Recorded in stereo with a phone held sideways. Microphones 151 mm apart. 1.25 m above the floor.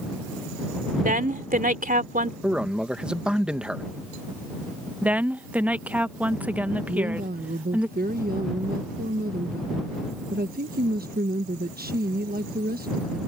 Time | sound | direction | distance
1.0 | a woman speaking | 65° right (ahead or behind) | ?
2.4 | a man speaking | 5° right (ahead or behind) | ?
5.0 | a woman speaking | 10° right (ahead or behind) | ?
6.9 | a woman speaking | 85° right | ?